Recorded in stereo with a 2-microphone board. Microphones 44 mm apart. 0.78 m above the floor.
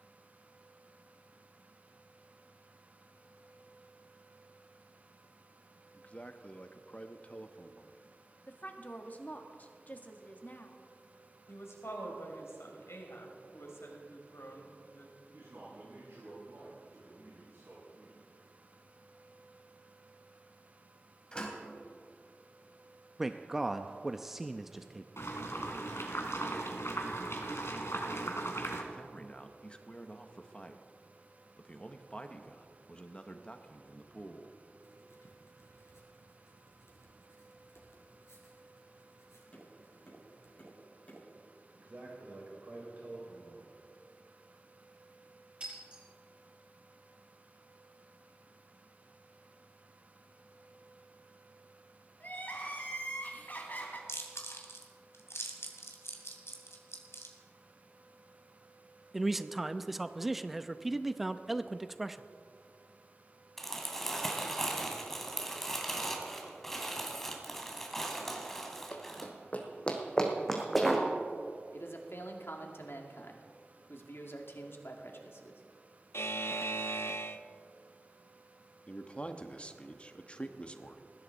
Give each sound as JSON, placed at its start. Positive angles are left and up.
{"t": 5.9, "sound": "a man speaking", "side_deg": 30, "distance_m": 0.8}
{"t": 8.5, "sound": "a woman speaking", "side_deg": 40, "distance_m": 1.5}
{"t": 11.5, "sound": "a woman speaking", "side_deg": 80, "distance_m": 3.5}
{"t": 15.2, "sound": "a man speaking", "side_deg": -65, "distance_m": 7.0}
{"t": 21.3, "sound": "a door slam", "side_deg": 20, "distance_m": 3.5}
{"t": 23.2, "sound": "a man speaking", "side_deg": -10, "distance_m": 0.5}
{"t": 25.2, "sound": "boiling", "side_deg": 75, "distance_m": 2.5}
{"t": 28.9, "sound": "a man speaking", "side_deg": 25, "distance_m": 1.0}
{"t": 34.8, "sound": "writing", "side_deg": 85, "distance_m": 3.5}
{"t": 39.5, "sound": "tapping", "side_deg": 30, "distance_m": 7.0}
{"t": 41.7, "sound": "a man speaking", "side_deg": -45, "distance_m": 4.0}
{"t": 45.6, "sound": "breaking glass", "side_deg": -25, "distance_m": 8.0}
{"t": 52.2, "sound": "crying", "side_deg": 40, "distance_m": 3.0}
{"t": 54.1, "sound": "chewing", "side_deg": 75, "distance_m": 2.0}
{"t": 59.1, "sound": "a man speaking", "side_deg": -5, "distance_m": 0.6}
{"t": 63.6, "sound": "crumpling", "side_deg": 5, "distance_m": 2.5}
{"t": 68.9, "sound": "running footsteps", "side_deg": 55, "distance_m": 2.0}
{"t": 71.7, "sound": "a man speaking", "side_deg": 60, "distance_m": 2.0}
{"t": 76.1, "sound": "a buzzer", "side_deg": 70, "distance_m": 0.8}
{"t": 78.9, "sound": "a man speaking", "side_deg": 25, "distance_m": 1.1}